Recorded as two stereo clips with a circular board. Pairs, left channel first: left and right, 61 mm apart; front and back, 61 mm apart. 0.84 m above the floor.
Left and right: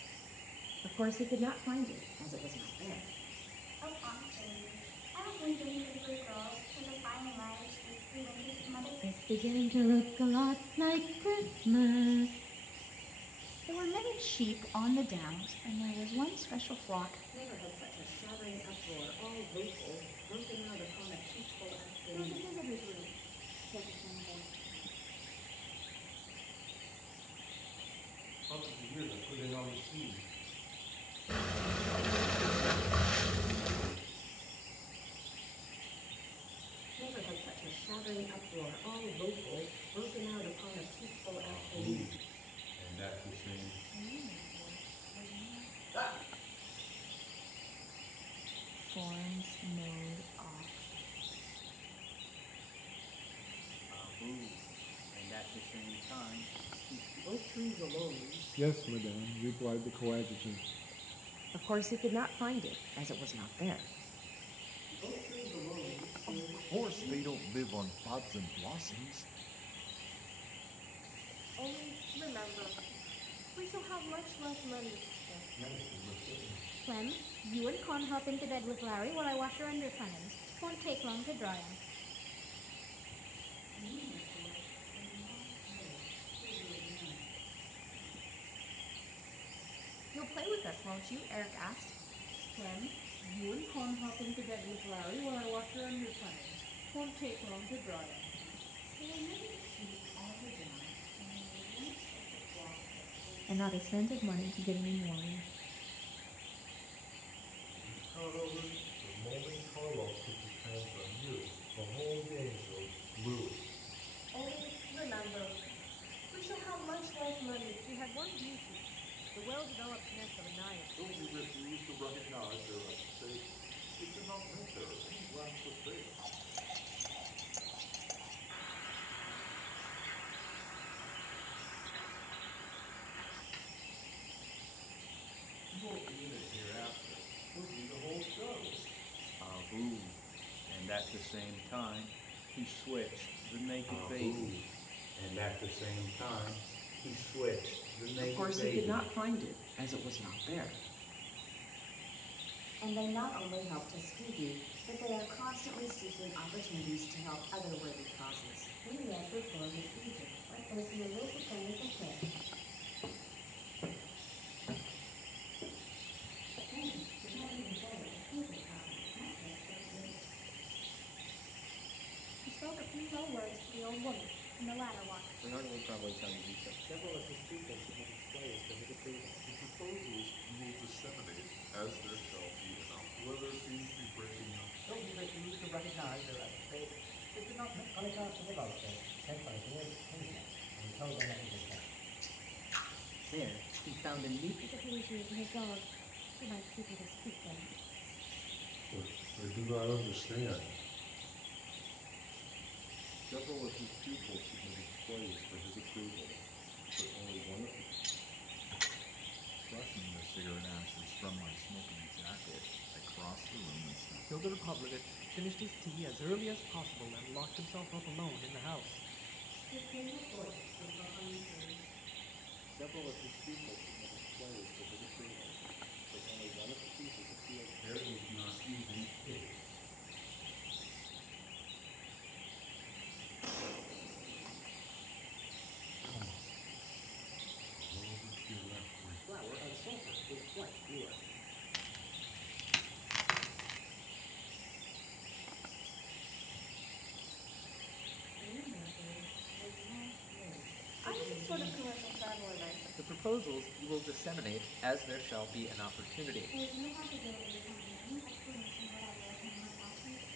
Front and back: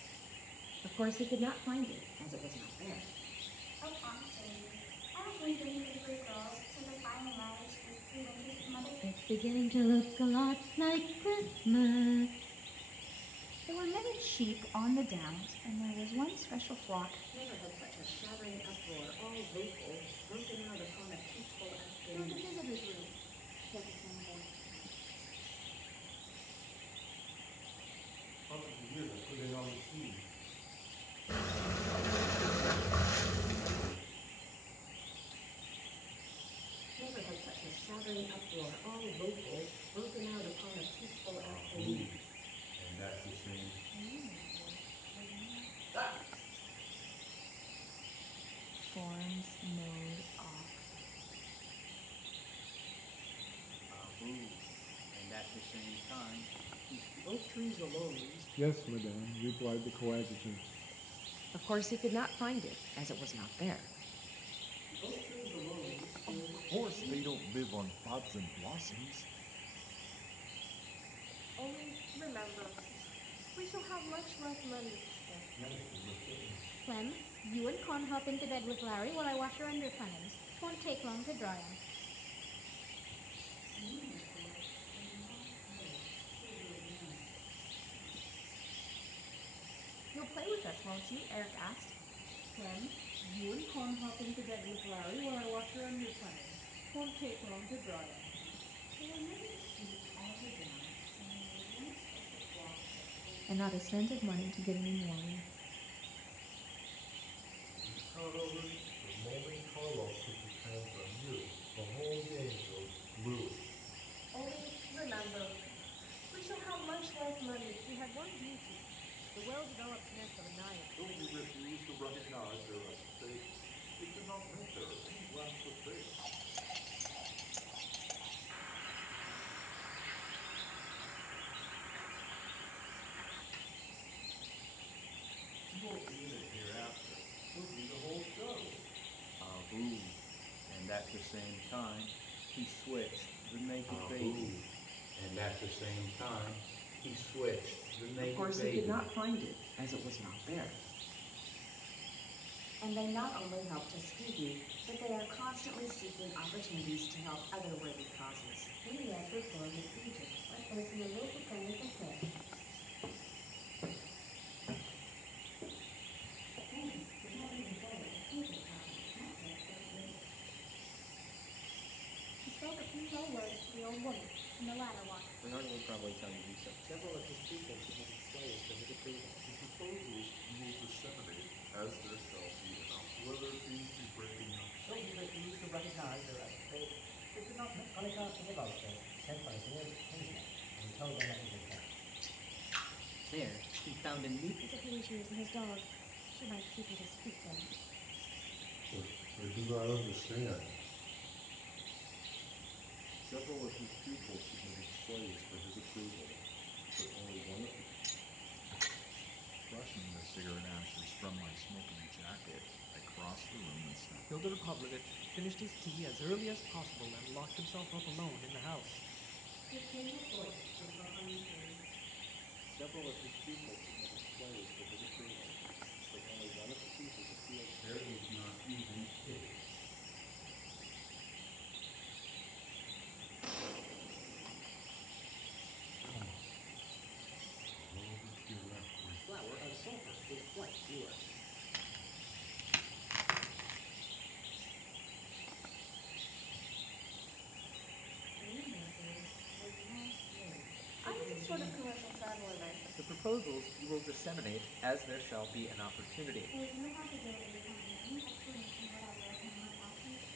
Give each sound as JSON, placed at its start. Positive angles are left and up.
{"t": 0.8, "sound": "a woman speaking", "azimuth_deg": -115, "distance_m": 0.8}
{"t": 3.8, "sound": "a woman speaking", "azimuth_deg": -30, "distance_m": 5.5}
{"t": 9.0, "sound": "singing", "azimuth_deg": -50, "distance_m": 0.9}
{"t": 13.7, "sound": "a woman speaking", "azimuth_deg": 145, "distance_m": 1.0}
{"t": 17.3, "sound": "a woman speaking", "azimuth_deg": 75, "distance_m": 2.0}
{"t": 22.1, "sound": "a woman speaking", "azimuth_deg": -105, "distance_m": 1.2}
{"t": 28.5, "sound": "a man speaking", "azimuth_deg": -20, "distance_m": 8.0}
{"t": 31.3, "sound": "breathing", "azimuth_deg": 15, "distance_m": 1.3}
{"t": 37.0, "sound": "a woman speaking", "azimuth_deg": 160, "distance_m": 4.0}
{"t": 41.4, "sound": "a man speaking", "azimuth_deg": 20, "distance_m": 4.5}
{"t": 43.9, "sound": "a woman speaking", "azimuth_deg": 165, "distance_m": 4.5}
{"t": 45.9, "sound": "a shout", "azimuth_deg": 130, "distance_m": 3.5}
{"t": 48.8, "sound": "a woman speaking", "azimuth_deg": -70, "distance_m": 0.6}
{"t": 53.9, "sound": "a man speaking", "azimuth_deg": 60, "distance_m": 1.1}
{"t": 57.2, "sound": "a woman speaking", "azimuth_deg": -95, "distance_m": 1.2}
{"t": 58.6, "sound": "a man speaking", "azimuth_deg": 30, "distance_m": 0.5}
{"t": 61.5, "sound": "a woman speaking", "azimuth_deg": -85, "distance_m": 0.5}
{"t": 64.9, "sound": "a woman speaking", "azimuth_deg": 30, "distance_m": 7.5}
{"t": 66.3, "sound": "a man speaking", "azimuth_deg": -170, "distance_m": 0.8}
{"t": 71.6, "sound": "a woman speaking", "azimuth_deg": -120, "distance_m": 1.3}
{"t": 75.6, "sound": "a man speaking", "azimuth_deg": -20, "distance_m": 5.0}
{"t": 76.9, "sound": "a woman speaking", "azimuth_deg": -45, "distance_m": 0.8}
{"t": 83.7, "sound": "a woman speaking", "azimuth_deg": 0, "distance_m": 7.5}
{"t": 90.1, "sound": "a woman speaking", "azimuth_deg": 0, "distance_m": 0.9}
{"t": 92.6, "sound": "a woman speaking", "azimuth_deg": 170, "distance_m": 1.3}
{"t": 99.0, "sound": "a woman speaking", "azimuth_deg": 30, "distance_m": 7.5}
{"t": 103.5, "sound": "a woman speaking", "azimuth_deg": 105, "distance_m": 0.5}
{"t": 107.9, "sound": "a man speaking", "azimuth_deg": 125, "distance_m": 5.5}
{"t": 114.3, "sound": "a woman speaking", "azimuth_deg": 105, "distance_m": 3.0}
{"t": 117.8, "sound": "a woman speaking", "azimuth_deg": 155, "distance_m": 1.0}
{"t": 121.0, "sound": "a man speaking", "azimuth_deg": -60, "distance_m": 1.9}
{"t": 126.2, "sound": "cutlery clinking", "azimuth_deg": -85, "distance_m": 0.8}
{"t": 128.5, "sound": "a bird", "azimuth_deg": 120, "distance_m": 1.0}
{"t": 133.5, "sound": "a snare drum", "azimuth_deg": 5, "distance_m": 4.5}
{"t": 135.7, "sound": "a man speaking", "azimuth_deg": 50, "distance_m": 5.0}
{"t": 139.4, "sound": "a man speaking", "azimuth_deg": 10, "distance_m": 0.9}
{"t": 143.9, "sound": "a man speaking", "azimuth_deg": 45, "distance_m": 2.5}
{"t": 148.2, "sound": "a woman speaking", "azimuth_deg": -170, "distance_m": 1.4}
{"t": 152.8, "sound": "a woman speaking", "azimuth_deg": 80, "distance_m": 2.0}
{"t": 158.8, "sound": "a woman speaking", "azimuth_deg": 65, "distance_m": 2.0}
{"t": 162.2, "sound": "footsteps", "azimuth_deg": 70, "distance_m": 1.1}
{"t": 166.7, "sound": "a woman speaking", "azimuth_deg": -5, "distance_m": 8.0}
{"t": 172.5, "sound": "a woman speaking", "azimuth_deg": 10, "distance_m": 1.5}
{"t": 175.4, "sound": "a man speaking", "azimuth_deg": -120, "distance_m": 1.0}
{"t": 176.8, "sound": "a man speaking", "azimuth_deg": -85, "distance_m": 1.9}
{"t": 179.5, "sound": "a man speaking", "azimuth_deg": -175, "distance_m": 1.9}
{"t": 183.2, "sound": "a man speaking", "azimuth_deg": 30, "distance_m": 3.5}
{"t": 184.9, "sound": "a man speaking", "azimuth_deg": 175, "distance_m": 3.0}
{"t": 187.9, "sound": "a man speaking", "azimuth_deg": -70, "distance_m": 2.5}
{"t": 191.2, "sound": "dripping", "azimuth_deg": 110, "distance_m": 3.0}
{"t": 193.3, "sound": "a man speaking", "azimuth_deg": -80, "distance_m": 1.1}
{"t": 194.6, "sound": "a woman speaking", "azimuth_deg": 85, "distance_m": 0.6}
{"t": 198.9, "sound": "a man speaking", "azimuth_deg": 180, "distance_m": 2.0}
{"t": 203.2, "sound": "a man speaking", "azimuth_deg": 25, "distance_m": 1.2}
{"t": 206.9, "sound": "cutlery clinking", "azimuth_deg": -170, "distance_m": 4.0}
{"t": 209.7, "sound": "a man speaking", "azimuth_deg": 85, "distance_m": 0.6}
{"t": 214.3, "sound": "a man speaking", "azimuth_deg": -100, "distance_m": 0.6}
{"t": 219.7, "sound": "a woman speaking", "azimuth_deg": 10, "distance_m": 7.0}
{"t": 222.7, "sound": "a man speaking", "azimuth_deg": -70, "distance_m": 1.6}
{"t": 227.8, "sound": "a man speaking", "azimuth_deg": 15, "distance_m": 8.0}
{"t": 233.4, "sound": "a gunshot", "azimuth_deg": -120, "distance_m": 1.0}
{"t": 236.0, "sound": "a man speaking", "azimuth_deg": -5, "distance_m": 1.1}
{"t": 239.3, "sound": "a man speaking", "azimuth_deg": -80, "distance_m": 1.9}
{"t": 241.7, "sound": "a crack", "azimuth_deg": 170, "distance_m": 0.9}
{"t": 248.3, "sound": "a woman speaking", "azimuth_deg": 80, "distance_m": 3.0}
{"t": 251.0, "sound": "a woman speaking", "azimuth_deg": -140, "distance_m": 2.0}
{"t": 253.0, "sound": "a man speaking", "azimuth_deg": -155, "distance_m": 0.9}
{"t": 256.5, "sound": "a woman speaking", "azimuth_deg": 60, "distance_m": 6.0}